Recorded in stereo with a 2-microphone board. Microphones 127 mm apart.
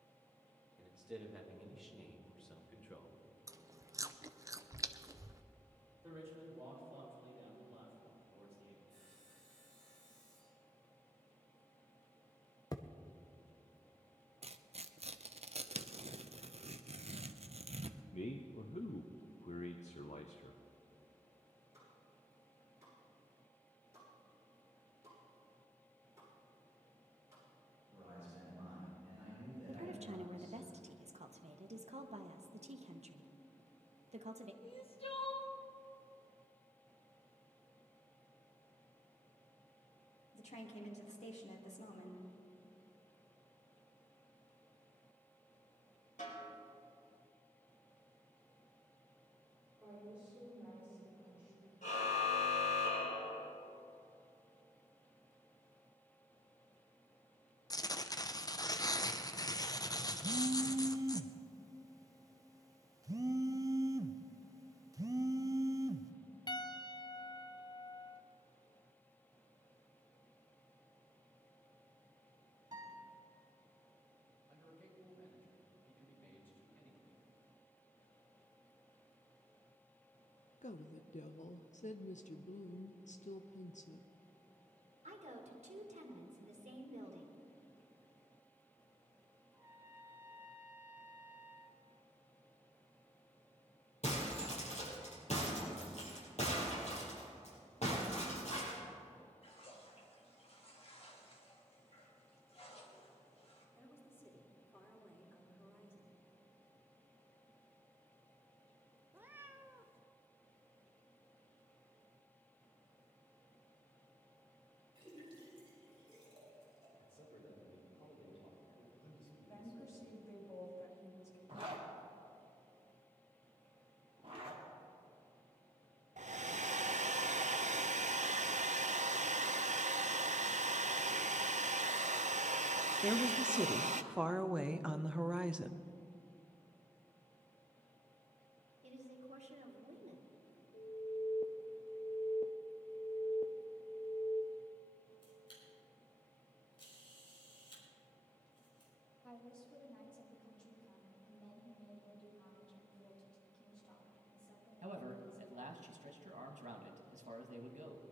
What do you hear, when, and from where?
0.8 s a man speaking: 10° right (ahead or behind), 3 m; by 3.2 s 20° left (ahead or behind), 1.4 m
3.5 s chewing: 25° right (ahead or behind), 0.5 m
6.0 s a man speaking: 20° right (ahead or behind), 6.5 m
8.9 s sawing: 5° left (ahead or behind), 4 m
12.7 s hammering: 30° left (ahead or behind), 0.7 m
14.4 s tearing paper: 55° right (ahead or behind), 0.6 m
18.1 s a man speaking: 65° left (ahead or behind), 0.7 m
21.7 s a pop: 25° right (ahead or behind), 6 m
27.9 s a man speaking: 15° right (ahead or behind), 6.5 m
29.7 s a woman speaking: 60° right (ahead or behind), 1.1 m
34.6 s crying: 50° left (ahead or behind), 1.0 m
40.3 s a woman speaking: 65° left (ahead or behind), 2.5 m
46.2 s a snare drum: 80° left, 4.5 m
49.8 s a woman speaking: 10° right (ahead or behind), 5 m
51.8 s a car horn: 75° left (ahead or behind), 3.5 m
57.7 s tearing paper: 30° left (ahead or behind), 0.6 m
60.2 s a phone buzzing: 30° right (ahead or behind), 0.5 m
66.5 s a piano: 35° left (ahead or behind), 0.6 m
72.7 s a guitar: 30° right (ahead or behind), 3.5 m
74.5 s a man speaking: 15° left (ahead or behind), 5.5 m
80.6 s a woman speaking: 75° left (ahead or behind), 0.6 m
85.0 s a woman speaking: 65° right (ahead or behind), 1.8 m
89.5 s a trumpet: 20° right (ahead or behind), 2 m
94.0 s breaking glass: 60° left (ahead or behind), 6 m
99.4 s a splash: 55° left (ahead or behind), 2 m
103.8 s a woman speaking: 20° left (ahead or behind), 2.5 m
109.1 s a cat meowing: 15° right (ahead or behind), 0.8 m
115.0 s a splash: 40° right (ahead or behind), 5 m
117.0 s a man speaking: 45° left (ahead or behind), 4.5 m
119.5 s a woman speaking: 25° left (ahead or behind), 3 m
121.5 s a zipper: 45° right (ahead or behind), 2.5 m
126.2 s a hair dryer: 70° right (ahead or behind), 0.5 m
133.0 s a woman speaking: 10° right (ahead or behind), 0.6 m
138.8 s a woman speaking: 65° right (ahead or behind), 1.6 m
140.7 s an alarm: 70° left (ahead or behind), 0.7 m
145.2 s a camera shutter: 40° left (ahead or behind), 3.5 m
149.2 s a woman speaking: 5° left (ahead or behind), 3 m
154.8 s a man speaking: 75° right (ahead or behind), 1.6 m